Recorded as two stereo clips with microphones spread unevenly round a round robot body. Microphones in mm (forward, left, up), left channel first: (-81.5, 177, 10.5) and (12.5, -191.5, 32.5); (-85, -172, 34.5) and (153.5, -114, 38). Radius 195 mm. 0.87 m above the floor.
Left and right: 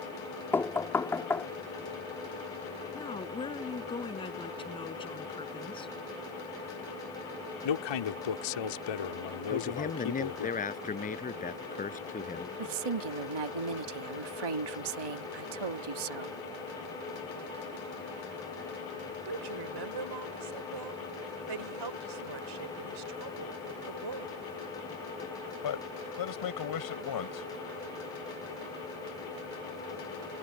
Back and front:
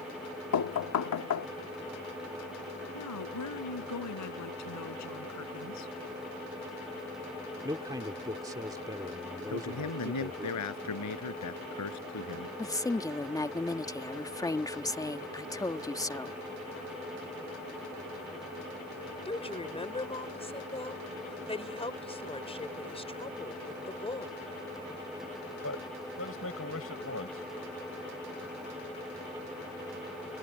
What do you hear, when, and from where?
0.5 s knocking: 170° right
2.9 s a woman speaking: straight behind
7.6 s a man speaking: 95° left
9.5 s a man speaking: 175° left
12.6 s a woman speaking: 90° right
19.2 s a woman speaking: 100° right
25.6 s a man speaking: 140° left